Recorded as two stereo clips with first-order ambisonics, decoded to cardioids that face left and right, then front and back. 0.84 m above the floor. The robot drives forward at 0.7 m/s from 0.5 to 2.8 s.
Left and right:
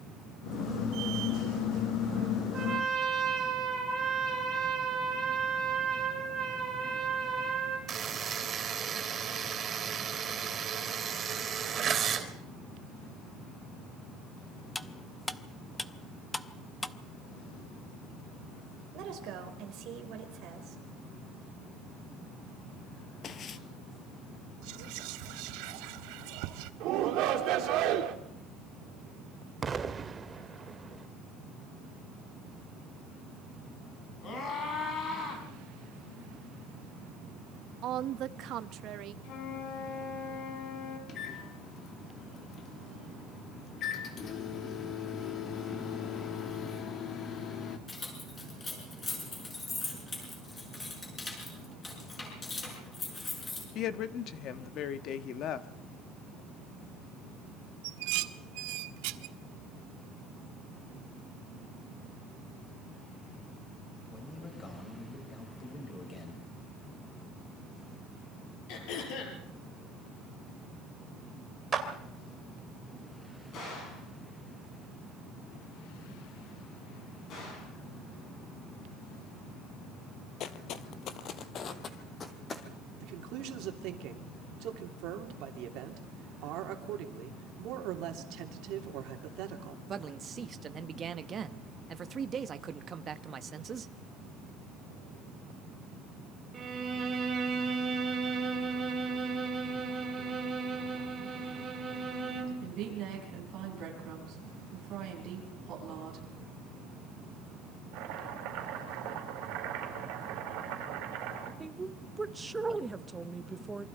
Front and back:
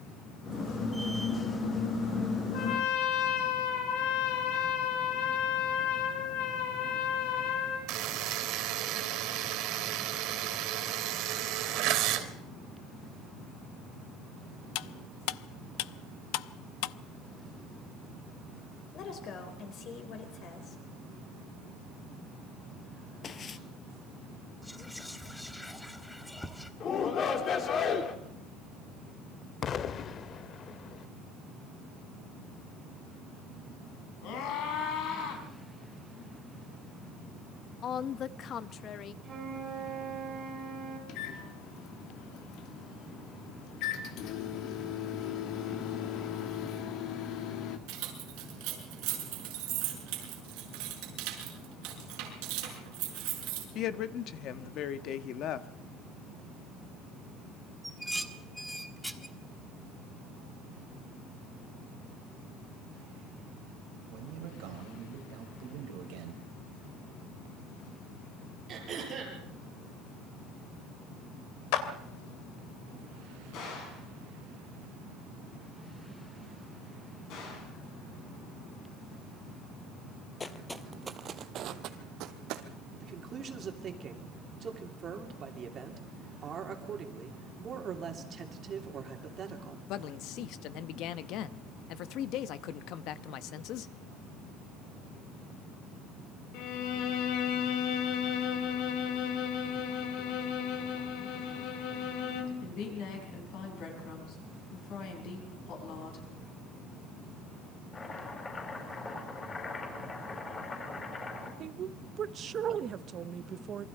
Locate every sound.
2.5 s a trumpet: 15° right, 5.5 m
7.9 s a buzzer: 150° right, 3.5 m
14.8 s cutlery clinking: 10° left, 0.5 m
18.9 s a woman speaking: 50° right, 4.5 m
23.2 s footsteps: 50° left, 1.0 m
24.6 s whispering: 85° right, 1.4 m
26.8 s a shout: 60° right, 2.5 m
29.6 s an explosion: 30° right, 0.6 m
34.2 s a scream: 35° left, 6.5 m
37.8 s a woman speaking: 50° right, 0.7 m
39.2 s a flute: 115° left, 5 m
41.1 s a microwave: 35° left, 1.7 m
47.9 s keys jangling: 160° left, 6 m
53.8 s a woman speaking: 45° left, 1.1 m
57.8 s dishes clattering: 90° right, 1.2 m
64.1 s a man speaking: 155° left, 5.5 m
68.7 s throat clearing: 120° left, 5.5 m
71.7 s a clap: 20° right, 2.5 m
73.5 s a gunshot: 40° left, 8.5 m
80.4 s footsteps: 65° left, 1.1 m; by 82.7 s 160° left, 2 m
83.0 s a man speaking: 120° right, 2.5 m
89.9 s a man speaking: 30° right, 0.8 m
96.5 s a violin: 20° right, 3 m
102.5 s a woman speaking: 35° right, 6 m
107.9 s chopping: 70° right, 5.5 m
111.6 s a woman speaking: 160° right, 0.7 m